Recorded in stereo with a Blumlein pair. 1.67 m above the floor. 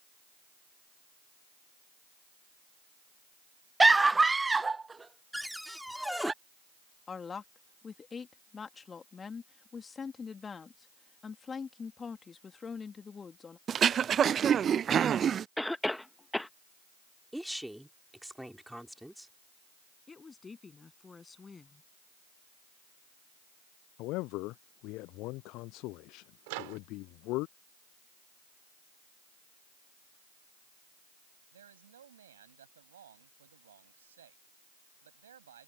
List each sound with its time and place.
3.8 s a scream: 10° right
5.3 s a cupboard door: straight ahead
7.1 s a woman speaking: 15° left
13.7 s throat clearing: 25° right
15.6 s a cough: 5° left
17.3 s a woman speaking: straight ahead
20.1 s a woman speaking: 15° left
24.0 s a man speaking: 40° left
26.5 s a microwave: 45° right
31.5 s a man speaking: 65° right